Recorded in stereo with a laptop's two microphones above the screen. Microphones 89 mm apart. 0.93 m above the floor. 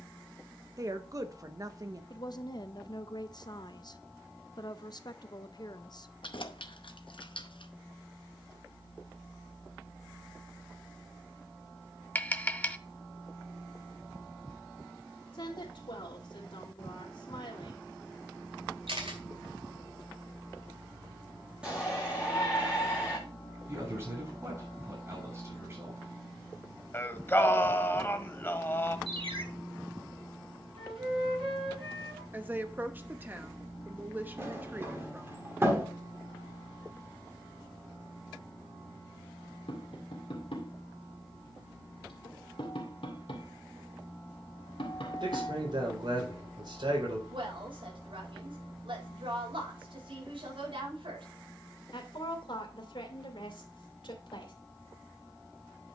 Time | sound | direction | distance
0.8 | a woman speaking | 40° right (ahead or behind) | 1.0 m
2.1 | a woman speaking | 50° left (ahead or behind) | 0.7 m
6.2 | keys jangling | 65° left (ahead or behind) | 0.7 m
12.2 | tapping | 20° left (ahead or behind) | 0.6 m
15.3 | a woman speaking | 70° left (ahead or behind) | 2.5 m
18.9 | a camera shutter | 85° right | 2.0 m
21.6 | a shout | 15° right (ahead or behind) | 2.0 m
23.7 | a man speaking | 30° right (ahead or behind) | 6 m
26.9 | singing | 25° left (ahead or behind) | 0.9 m
29.1 | a ringtone | 85° right | 4 m
30.8 | a flute | 70° right (ahead or behind) | 6 m
32.3 | a woman speaking | 20° right (ahead or behind) | 0.8 m
34.4 | a sliding door | 25° right (ahead or behind) | 1.6 m
39.7 | tapping | 80° left | 2 m
45.2 | a man speaking | 60° right (ahead or behind) | 4 m
47.3 | a woman speaking | 70° right (ahead or behind) | 4.5 m
51.9 | a woman speaking | 65° left (ahead or behind) | 2.5 m